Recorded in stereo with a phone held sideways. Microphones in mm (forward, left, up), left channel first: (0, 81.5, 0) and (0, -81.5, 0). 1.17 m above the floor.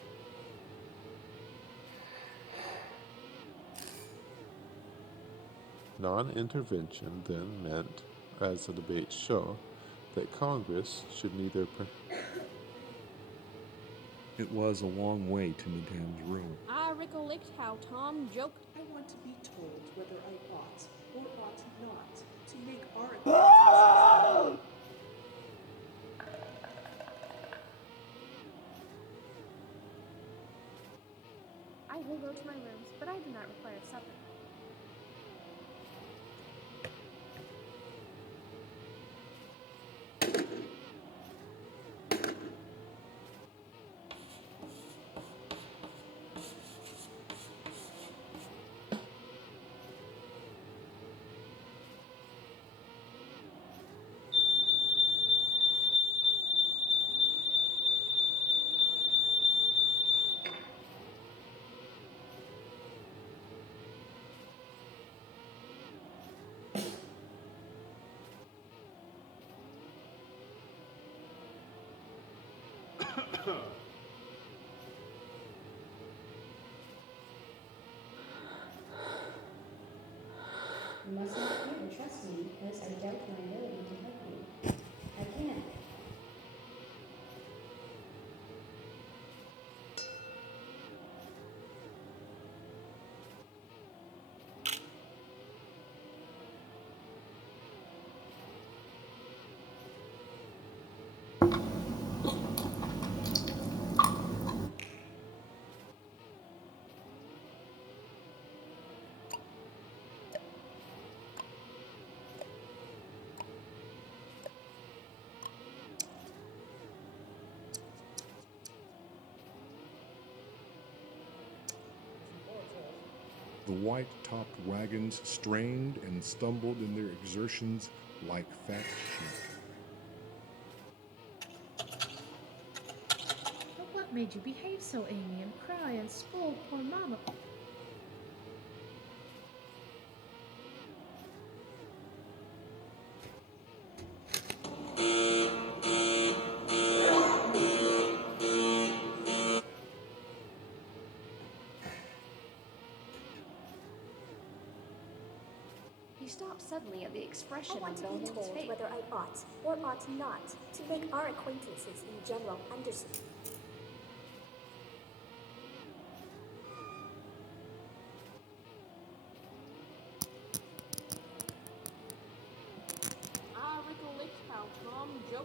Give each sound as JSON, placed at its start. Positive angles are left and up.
{"t": 1.9, "sound": "breathing", "side_deg": -35, "distance_m": 9.5}
{"t": 3.7, "sound": "a camera shutter", "side_deg": -50, "distance_m": 8.5}
{"t": 6.0, "sound": "a man speaking", "side_deg": -30, "distance_m": 0.6}
{"t": 12.1, "sound": "a cough", "side_deg": 75, "distance_m": 1.2}
{"t": 14.4, "sound": "a man speaking", "side_deg": -60, "distance_m": 0.7}
{"t": 16.7, "sound": "a woman speaking", "side_deg": -35, "distance_m": 0.6}
{"t": 18.8, "sound": "a woman speaking", "side_deg": 85, "distance_m": 3.5}
{"t": 23.3, "sound": "a scream", "side_deg": 50, "distance_m": 0.6}
{"t": 26.2, "sound": "dishes clattering", "side_deg": -5, "distance_m": 6.5}
{"t": 31.9, "sound": "a woman speaking", "side_deg": -10, "distance_m": 2.5}
{"t": 36.4, "sound": "a drawer", "side_deg": -15, "distance_m": 1.7}
{"t": 40.2, "sound": "a gunshot", "side_deg": 70, "distance_m": 1.3}
{"t": 44.1, "sound": "writing", "side_deg": -35, "distance_m": 2.5}
{"t": 48.9, "sound": "a snare drum", "side_deg": -30, "distance_m": 0.9}
{"t": 54.3, "sound": "a fire alarm", "side_deg": 35, "distance_m": 9.5}
{"t": 60.4, "sound": "a drawer", "side_deg": -70, "distance_m": 7.0}
{"t": 66.8, "sound": "a snare drum", "side_deg": -45, "distance_m": 7.0}
{"t": 73.0, "sound": "a cough", "side_deg": 20, "distance_m": 4.0}
{"t": 78.2, "sound": "breathing", "side_deg": -25, "distance_m": 3.0}
{"t": 81.0, "sound": "a woman speaking", "side_deg": -40, "distance_m": 7.5}
{"t": 84.6, "sound": "a bird", "side_deg": 50, "distance_m": 0.8}
{"t": 90.0, "sound": "a bell", "side_deg": 35, "distance_m": 2.5}
{"t": 94.7, "sound": "a camera shutter", "side_deg": -45, "distance_m": 1.1}
{"t": 101.4, "sound": "chewing", "side_deg": 25, "distance_m": 2.0}
{"t": 104.8, "sound": "a finger snap", "side_deg": -40, "distance_m": 8.0}
{"t": 109.3, "sound": "ticking", "side_deg": 60, "distance_m": 0.6}
{"t": 116.0, "sound": "scissors", "side_deg": -25, "distance_m": 0.5}
{"t": 122.2, "sound": "a man speaking", "side_deg": -55, "distance_m": 5.0}
{"t": 123.7, "sound": "a man speaking", "side_deg": -60, "distance_m": 0.9}
{"t": 128.7, "sound": "dishes clattering", "side_deg": 85, "distance_m": 5.0}
{"t": 131.4, "sound": "typing on a keyboard", "side_deg": 25, "distance_m": 5.0}
{"t": 133.8, "sound": "a woman speaking", "side_deg": -70, "distance_m": 1.7}
{"t": 137.3, "sound": "tapping", "side_deg": 40, "distance_m": 0.7}
{"t": 143.2, "sound": "a cupboard door", "side_deg": -75, "distance_m": 1.9}
{"t": 144.6, "sound": "an alarm", "side_deg": 40, "distance_m": 0.8}
{"t": 151.4, "sound": "a cupboard door", "side_deg": 65, "distance_m": 4.0}
{"t": 156.2, "sound": "a woman speaking", "side_deg": -5, "distance_m": 3.5}
{"t": 157.7, "sound": "a woman speaking", "side_deg": -15, "distance_m": 4.0}
{"t": 163.1, "sound": "a camera shutter", "side_deg": 40, "distance_m": 3.0}
{"t": 166.6, "sound": "a squeak", "side_deg": -55, "distance_m": 8.5}
{"t": 170.2, "sound": "tearing paper", "side_deg": -25, "distance_m": 0.5}
{"t": 173.5, "sound": "a woman speaking", "side_deg": -25, "distance_m": 3.5}